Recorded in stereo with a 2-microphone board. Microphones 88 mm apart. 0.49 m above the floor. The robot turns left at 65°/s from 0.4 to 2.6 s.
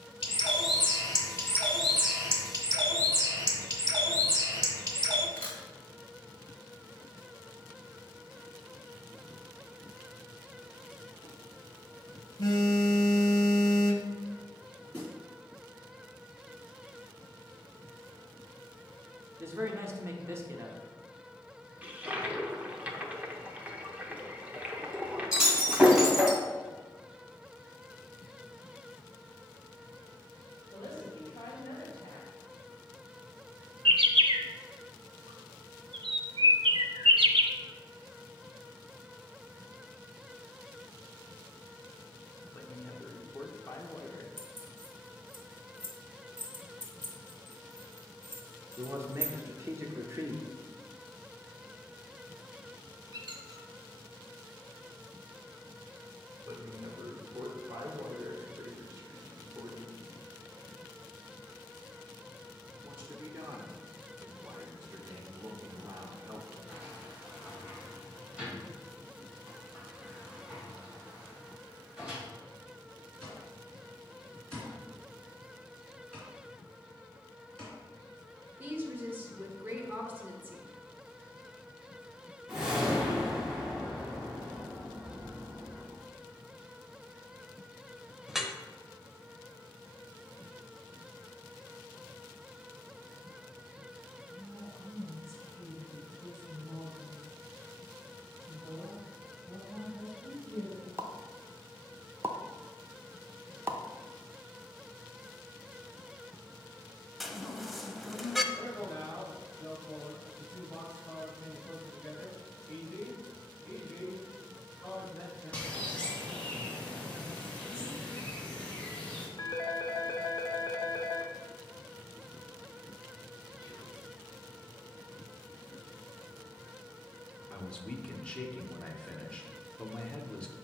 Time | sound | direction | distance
0.2 | a bird | 100° left | 1.3 m
5.4 | a camera shutter | 20° left (ahead or behind) | 1.8 m
11.2 | a phone buzzing | 50° left (ahead or behind) | 0.7 m
14.9 | a snare drum | 20° left (ahead or behind) | 3 m
19.4 | a man speaking | 30° right (ahead or behind) | 0.9 m
21.8 | a toilet flushing | 15° right (ahead or behind) | 0.7 m
25.3 | breaking glass | 5° right (ahead or behind) | 2 m
30.7 | a woman speaking | 30° left (ahead or behind) | 1.4 m
33.9 | a bird | 75° right (ahead or behind) | 0.5 m
42.5 | a man speaking | 30° left (ahead or behind) | 0.8 m
44.4 | keys jangling | 25° left (ahead or behind) | 1.5 m
48.8 | a man speaking | 30° right (ahead or behind) | 0.7 m
53.1 | a squeak | 50° right (ahead or behind) | 0.9 m
56.5 | a man speaking | 35° right (ahead or behind) | 1.4 m
62.8 | a man speaking | 35° right (ahead or behind) | 0.9 m
66.7 | a sliding door | 5° right (ahead or behind) | 3 m
73.2 | an alarm clock | 15° left (ahead or behind) | 3 m
78.6 | a woman speaking | 20° right (ahead or behind) | 1.1 m
82.5 | a whoosh | 5° right (ahead or behind) | 1.4 m
88.3 | dripping | 5° right (ahead or behind) | 0.6 m
94.3 | a woman speaking | 5° left (ahead or behind) | 2.5 m
101.0 | a pop | 25° right (ahead or behind) | 0.6 m
107.2 | a chime | centre (ahead or behind) | 0.5 m
108.5 | a man speaking | 15° left (ahead or behind) | 2.5 m
115.5 | a bird | 15° left (ahead or behind) | 1.8 m
119.4 | a phone ringing | 50° left (ahead or behind) | 0.8 m
123.6 | whispering | 50° left (ahead or behind) | 1.9 m
127.5 | a man speaking | 15° left (ahead or behind) | 0.8 m